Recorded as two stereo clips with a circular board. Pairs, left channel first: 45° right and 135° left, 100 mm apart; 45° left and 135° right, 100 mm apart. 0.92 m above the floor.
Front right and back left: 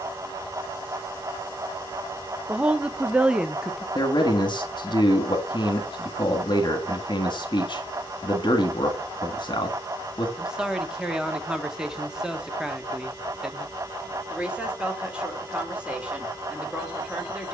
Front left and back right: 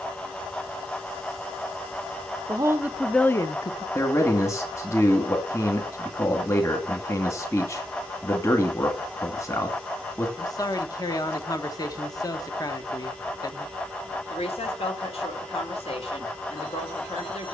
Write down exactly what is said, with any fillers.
The whole of the pavilion could... Their readiness to do what came to be called later in a famous speech, the dirty work of the South. With I'm sorry to carry on a conversation so Socratically. The recess bell cut short the conversation, and the girls returned to their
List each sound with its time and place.
2.5 s a woman speaking: 150° right, 0.6 m; by 3.9 s 50° left, 0.7 m
4.0 s a man speaking: 10° right, 1.7 m
10.4 s a man speaking: 55° left, 1.0 m
14.3 s a woman speaking: 55° left, 2.5 m